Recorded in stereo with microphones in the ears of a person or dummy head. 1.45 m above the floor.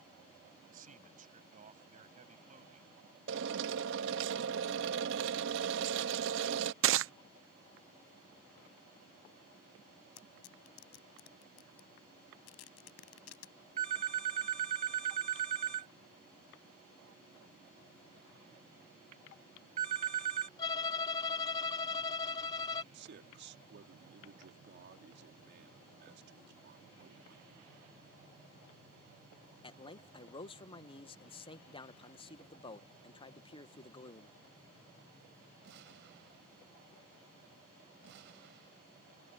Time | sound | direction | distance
0.7 | a man speaking | 40° right (ahead or behind) | ?
3.3 | a drill | 75° right (ahead or behind) | ?
6.8 | crushing | 70° right (ahead or behind) | ?
10.2 | tearing paper | 85° left | ?
13.8 | a phone ringing | 40° right (ahead or behind) | ?
20.6 | a violin | 25° left (ahead or behind) | ?
22.9 | a man speaking | 60° right (ahead or behind) | ?
29.6 | a man speaking | 25° left (ahead or behind) | ?
35.6 | an explosion | 60° right (ahead or behind) | ?